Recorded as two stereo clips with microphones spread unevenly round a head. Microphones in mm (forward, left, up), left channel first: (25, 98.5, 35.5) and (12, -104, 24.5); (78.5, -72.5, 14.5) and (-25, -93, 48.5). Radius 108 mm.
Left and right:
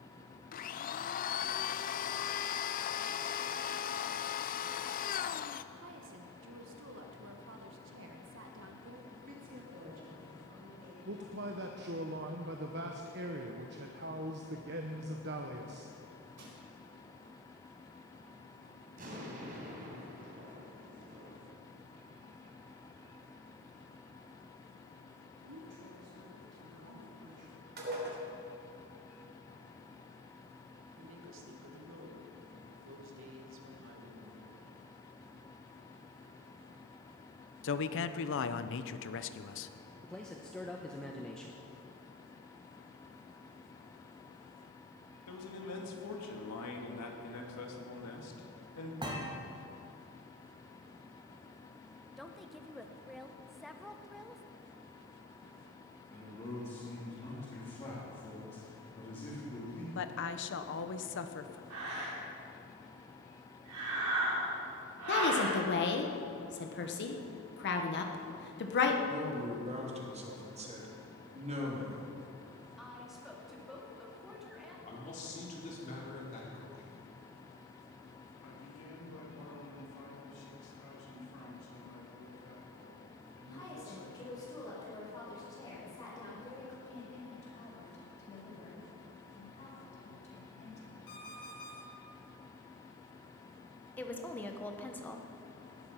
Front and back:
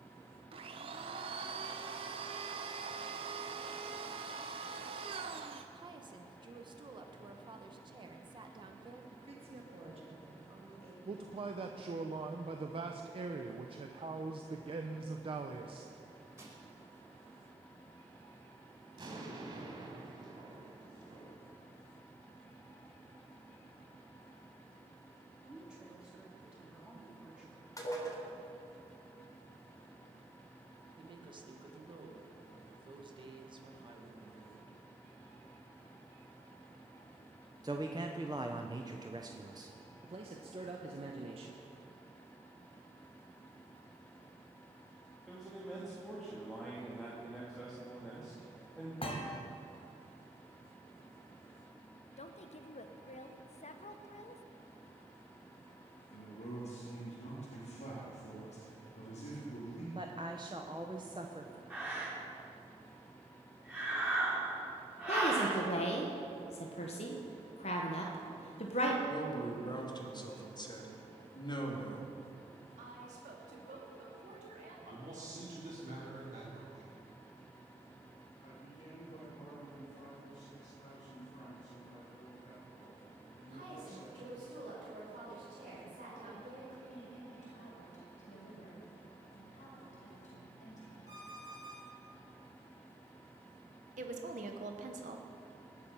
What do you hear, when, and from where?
0.5 s a blender: 135° left, 0.5 m
5.7 s a woman speaking: 130° right, 1.2 m
9.1 s a woman speaking: 150° right, 2.5 m
11.1 s a man speaking: 140° right, 0.9 m
16.4 s crushing: 110° right, 5 m
19.0 s an explosion: 145° right, 2.5 m
25.4 s a woman speaking: 90° right, 2.5 m
27.8 s dishes clattering: 55° right, 3.5 m
31.0 s a woman speaking: 125° right, 2.5 m
37.6 s a man speaking: 120° left, 0.8 m
40.0 s a man speaking: 170° left, 0.9 m
45.3 s a man speaking: 100° left, 2.5 m
49.0 s a thud: 25° right, 2.5 m
52.2 s a woman speaking: 5° right, 1.1 m
56.1 s a man speaking: 25° left, 4 m
60.0 s a woman speaking: 125° left, 1.0 m
61.7 s breathing: 90° right, 5.5 m
65.1 s a woman speaking: 50° left, 1.4 m
69.1 s a man speaking: 35° right, 3.5 m
72.8 s a woman speaking: 175° left, 2.5 m
74.8 s a man speaking: 145° left, 3.5 m
78.4 s a man speaking: 75° left, 5.5 m
83.5 s a woman speaking: 160° left, 5 m
86.9 s a woman speaking: 30° left, 6.5 m
91.1 s an alarm clock: 120° left, 6.5 m
94.0 s a woman speaking: 170° left, 1.2 m